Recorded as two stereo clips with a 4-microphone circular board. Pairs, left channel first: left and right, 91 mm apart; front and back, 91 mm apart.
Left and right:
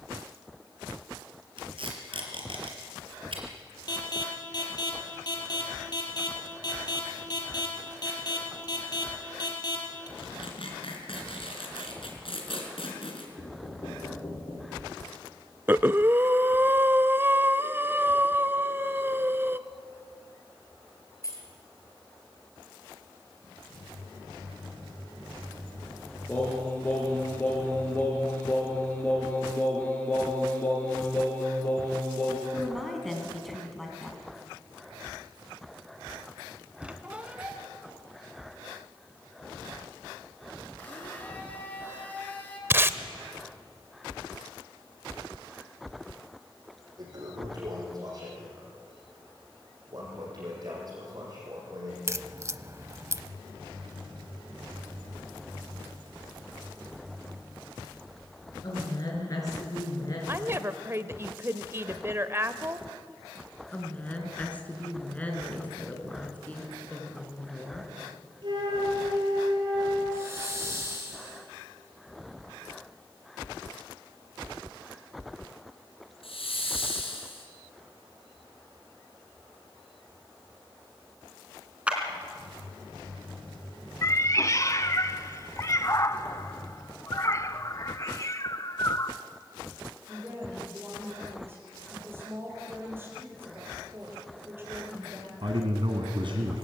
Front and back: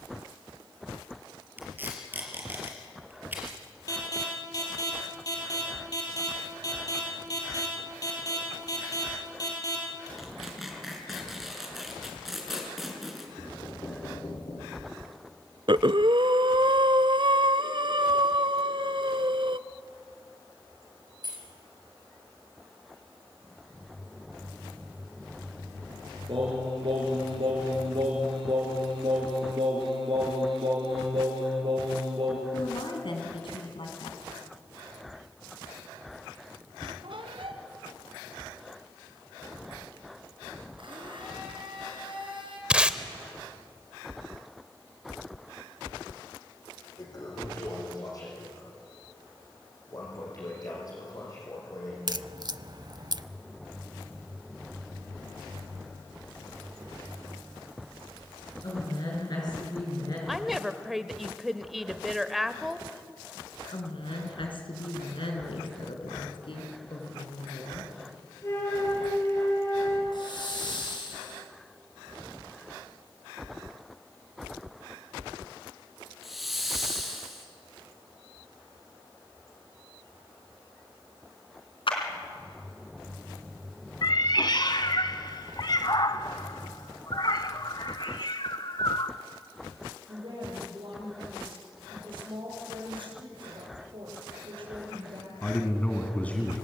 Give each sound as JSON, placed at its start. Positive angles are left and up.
{"t": 1.6, "sound": "tape being pulled", "azimuth_deg": -110, "distance_m": 5.0}
{"t": 3.9, "sound": "an alarm", "azimuth_deg": 50, "distance_m": 6.0}
{"t": 10.2, "sound": "tearing paper", "azimuth_deg": 90, "distance_m": 5.0}
{"t": 13.4, "sound": "knocking", "azimuth_deg": 40, "distance_m": 8.0}
{"t": 15.7, "sound": "breathing", "azimuth_deg": -155, "distance_m": 0.6}
{"t": 21.2, "sound": "keys jangling", "azimuth_deg": 140, "distance_m": 5.0}
{"t": 26.3, "sound": "singing", "azimuth_deg": 160, "distance_m": 4.5}
{"t": 32.5, "sound": "a woman speaking", "azimuth_deg": 0, "distance_m": 3.5}
{"t": 36.8, "sound": "a squeak", "azimuth_deg": -170, "distance_m": 1.3}
{"t": 40.8, "sound": "a blender", "azimuth_deg": 160, "distance_m": 4.5}
{"t": 42.7, "sound": "tape being pulled", "azimuth_deg": -115, "distance_m": 1.0}
{"t": 47.0, "sound": "a toilet flushing", "azimuth_deg": -45, "distance_m": 7.5}
{"t": 52.1, "sound": "a crack", "azimuth_deg": -145, "distance_m": 0.6}
{"t": 58.6, "sound": "a woman speaking", "azimuth_deg": 40, "distance_m": 6.0}
{"t": 60.3, "sound": "a woman speaking", "azimuth_deg": -95, "distance_m": 1.0}
{"t": 63.7, "sound": "a woman speaking", "azimuth_deg": 15, "distance_m": 4.5}
{"t": 68.4, "sound": "a flute", "azimuth_deg": -60, "distance_m": 6.5}
{"t": 70.1, "sound": "a hiss", "azimuth_deg": -30, "distance_m": 5.5}
{"t": 76.2, "sound": "a hiss", "azimuth_deg": 90, "distance_m": 4.0}
{"t": 81.9, "sound": "a clap", "azimuth_deg": -15, "distance_m": 3.5}
{"t": 84.0, "sound": "a cat meowing", "azimuth_deg": 35, "distance_m": 0.9}
{"t": 90.1, "sound": "a woman speaking", "azimuth_deg": -155, "distance_m": 7.0}
{"t": 95.4, "sound": "a man speaking", "azimuth_deg": -75, "distance_m": 2.5}